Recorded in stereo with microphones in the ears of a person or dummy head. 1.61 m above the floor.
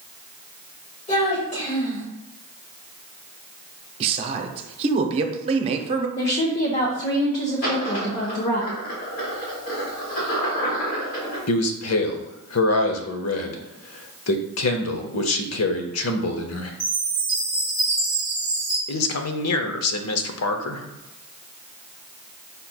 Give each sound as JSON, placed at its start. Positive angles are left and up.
{"t": 1.1, "sound": "a child speaking", "side_deg": 35, "distance_m": 1.9}
{"t": 4.0, "sound": "a man speaking", "side_deg": -35, "distance_m": 0.7}
{"t": 6.2, "sound": "a woman speaking", "side_deg": 35, "distance_m": 0.9}
{"t": 7.6, "sound": "a dropped coin", "side_deg": 55, "distance_m": 1.9}
{"t": 11.5, "sound": "a man speaking", "side_deg": 80, "distance_m": 0.7}
{"t": 16.8, "sound": "a chime", "side_deg": 40, "distance_m": 1.9}
{"t": 18.9, "sound": "a man speaking", "side_deg": 80, "distance_m": 0.7}